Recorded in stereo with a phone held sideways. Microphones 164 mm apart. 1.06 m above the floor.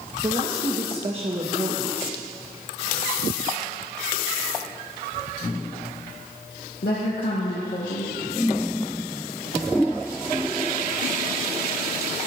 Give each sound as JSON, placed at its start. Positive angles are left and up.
{"t": 0.2, "sound": "a woman speaking", "side_deg": -35, "distance_m": 1.0}
{"t": 6.8, "sound": "a woman speaking", "side_deg": 65, "distance_m": 2.0}